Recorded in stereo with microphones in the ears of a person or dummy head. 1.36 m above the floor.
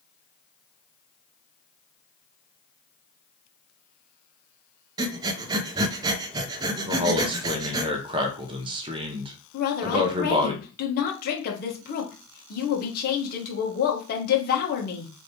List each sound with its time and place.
5.0 s breathing: 20° right (ahead or behind), 0.5 m
6.8 s a man speaking: 25° right (ahead or behind), 0.6 m
9.5 s a woman speaking: 60° left (ahead or behind), 1.1 m